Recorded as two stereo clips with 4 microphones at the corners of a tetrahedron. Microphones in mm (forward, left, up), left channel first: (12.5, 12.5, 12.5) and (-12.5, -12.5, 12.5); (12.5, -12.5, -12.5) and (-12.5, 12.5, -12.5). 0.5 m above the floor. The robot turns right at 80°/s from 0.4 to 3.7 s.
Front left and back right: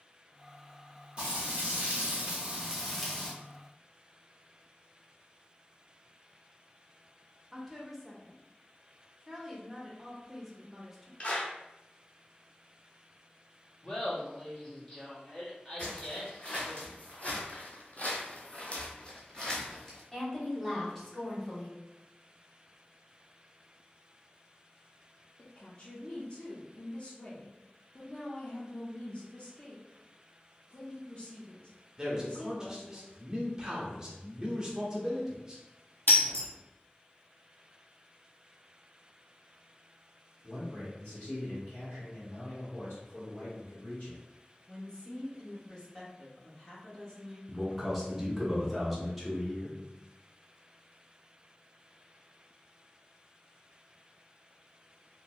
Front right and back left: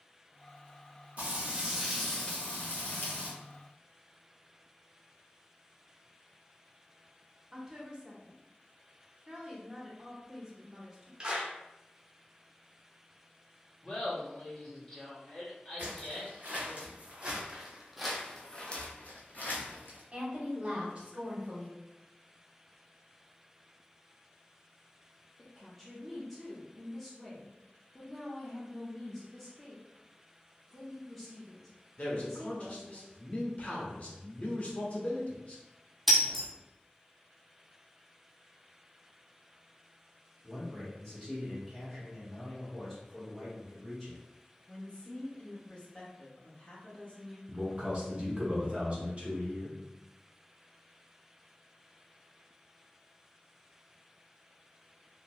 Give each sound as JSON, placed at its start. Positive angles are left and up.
{"t": 1.2, "sound": "frying", "azimuth_deg": 170, "distance_m": 1.1}
{"t": 7.5, "sound": "a woman speaking", "azimuth_deg": 140, "distance_m": 0.7}
{"t": 11.2, "sound": "a clap", "azimuth_deg": 75, "distance_m": 0.7}
{"t": 13.8, "sound": "laughter", "azimuth_deg": 10, "distance_m": 1.3}
{"t": 15.8, "sound": "footsteps", "azimuth_deg": 100, "distance_m": 1.6}
{"t": 20.1, "sound": "a woman speaking", "azimuth_deg": 115, "distance_m": 1.0}
{"t": 25.4, "sound": "a woman speaking", "azimuth_deg": 35, "distance_m": 0.7}
{"t": 32.0, "sound": "a man speaking", "azimuth_deg": -75, "distance_m": 0.9}
{"t": 36.1, "sound": "breaking glass", "azimuth_deg": 40, "distance_m": 0.9}
{"t": 40.4, "sound": "a man speaking", "azimuth_deg": 35, "distance_m": 1.8}
{"t": 44.7, "sound": "a woman speaking", "azimuth_deg": -10, "distance_m": 0.9}
{"t": 47.5, "sound": "a man speaking", "azimuth_deg": 140, "distance_m": 1.0}